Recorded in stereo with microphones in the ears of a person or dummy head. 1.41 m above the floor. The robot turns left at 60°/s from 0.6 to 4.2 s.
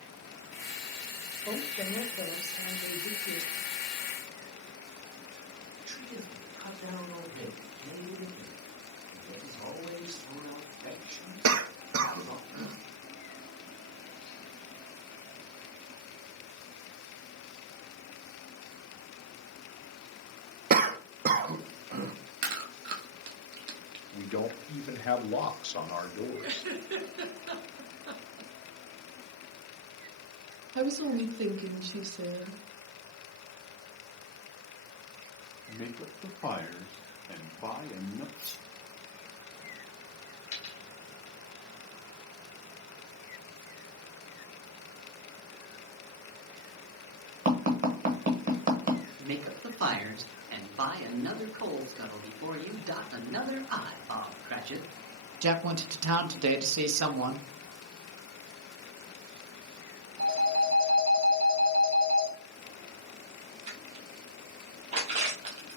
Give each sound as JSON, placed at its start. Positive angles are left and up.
{"t": 1.4, "sound": "a woman speaking", "azimuth_deg": -170, "distance_m": 0.8}
{"t": 5.8, "sound": "a man speaking", "side_deg": -70, "distance_m": 3.0}
{"t": 11.4, "sound": "a cough", "side_deg": -75, "distance_m": 0.8}
{"t": 20.7, "sound": "a cough", "side_deg": -45, "distance_m": 0.5}
{"t": 22.4, "sound": "chewing", "side_deg": -55, "distance_m": 1.1}
{"t": 24.1, "sound": "a man speaking", "side_deg": 60, "distance_m": 0.9}
{"t": 26.4, "sound": "a giggle", "side_deg": -55, "distance_m": 0.8}
{"t": 30.8, "sound": "a woman speaking", "side_deg": -70, "distance_m": 0.9}
{"t": 35.7, "sound": "a man speaking", "side_deg": 15, "distance_m": 0.6}
{"t": 38.4, "sound": "cutlery clinking", "side_deg": 15, "distance_m": 1.7}
{"t": 40.5, "sound": "a dropped coin", "side_deg": 35, "distance_m": 1.9}
{"t": 47.5, "sound": "tapping", "side_deg": -40, "distance_m": 0.9}
{"t": 49.2, "sound": "a man speaking", "side_deg": -70, "distance_m": 1.3}
{"t": 55.4, "sound": "a man speaking", "side_deg": -85, "distance_m": 0.6}
{"t": 60.2, "sound": "a phone ringing", "side_deg": -40, "distance_m": 3.0}
{"t": 63.7, "sound": "crushing", "side_deg": -35, "distance_m": 1.6}